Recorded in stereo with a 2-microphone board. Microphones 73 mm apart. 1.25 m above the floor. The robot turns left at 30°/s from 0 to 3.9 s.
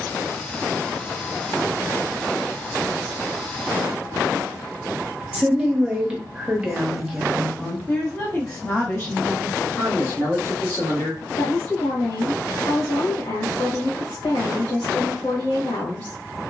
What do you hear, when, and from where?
5.3 s a woman speaking: 10° right (ahead or behind), 0.9 m
7.9 s a woman speaking: 30° left (ahead or behind), 0.6 m
9.6 s a man speaking: 45° left (ahead or behind), 1.4 m
11.4 s a woman speaking: 75° left (ahead or behind), 1.3 m